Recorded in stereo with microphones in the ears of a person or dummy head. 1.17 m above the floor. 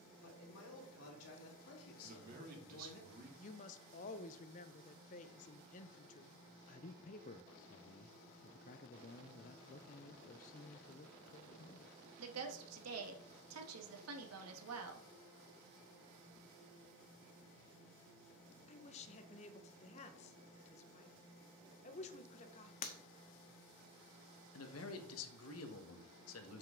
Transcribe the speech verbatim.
But in my old cottage, I had plenty of sun. Very discreet. You must always remember that Faye is in the infantry. I need paper, Sally. With the crack of the dawn without looking or seeming to look toward me. The ghost of today touches the funny bone as well. I wish she had been able to dance. His wife. I wish we could have got her. And a very disagreeable one, said Lucy.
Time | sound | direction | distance
0.2 | a man speaking | 70° left (ahead or behind) | 3.5 m
2.0 | a man speaking | 50° right (ahead or behind) | 2.5 m
3.4 | a woman speaking | 40° left (ahead or behind) | 0.7 m
6.7 | a man speaking | 40° left (ahead or behind) | 0.5 m
12.2 | a woman speaking | 85° right | 1.4 m
18.7 | a woman speaking | 40° left (ahead or behind) | 1.2 m
22.8 | breaking glass | 45° left (ahead or behind) | 1.1 m
24.5 | a man speaking | 80° left | 1.3 m